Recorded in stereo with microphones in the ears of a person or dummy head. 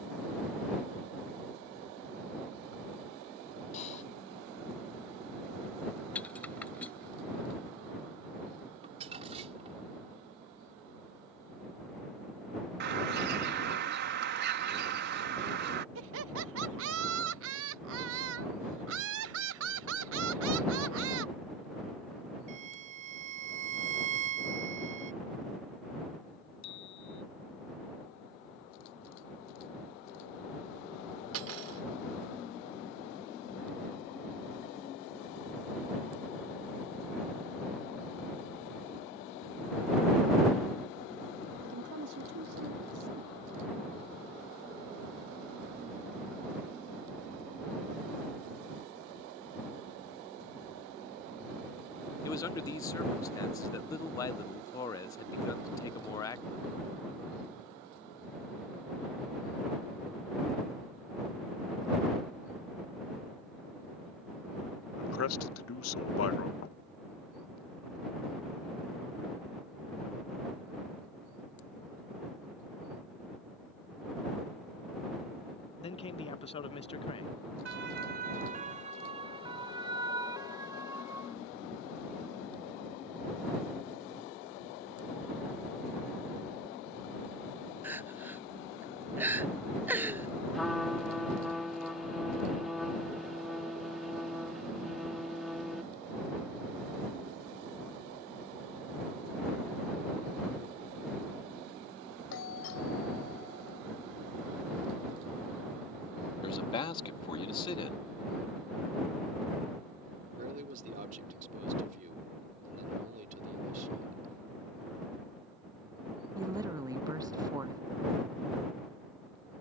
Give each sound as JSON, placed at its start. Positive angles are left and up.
{"t": 3.7, "sound": "typing on a keyboard", "side_deg": 50}
{"t": 6.2, "sound": "a rattle", "side_deg": 20}
{"t": 8.8, "sound": "crumpling", "side_deg": -25}
{"t": 12.8, "sound": "a bird", "side_deg": -70}
{"t": 15.9, "sound": "laughter", "side_deg": -65}
{"t": 22.5, "sound": "a violin", "side_deg": -40}
{"t": 26.6, "sound": "a bicycle bell", "side_deg": 80}
{"t": 31.3, "sound": "cutlery clinking", "side_deg": -75}
{"t": 41.6, "sound": "a woman speaking", "side_deg": -70}
{"t": 52.2, "sound": "a man speaking", "side_deg": 30}
{"t": 65.0, "sound": "a man speaking", "side_deg": 75}
{"t": 66.6, "sound": "knocking", "side_deg": 45}
{"t": 75.8, "sound": "a man speaking", "side_deg": 25}
{"t": 77.7, "sound": "a siren", "side_deg": -75}
{"t": 87.8, "sound": "crying", "side_deg": -5}
{"t": 90.5, "sound": "a trumpet", "side_deg": -10}
{"t": 102.3, "sound": "a doorbell", "side_deg": 70}
{"t": 106.4, "sound": "a man speaking", "side_deg": 40}
{"t": 110.4, "sound": "a man speaking", "side_deg": -35}
{"t": 116.4, "sound": "a woman speaking", "side_deg": -30}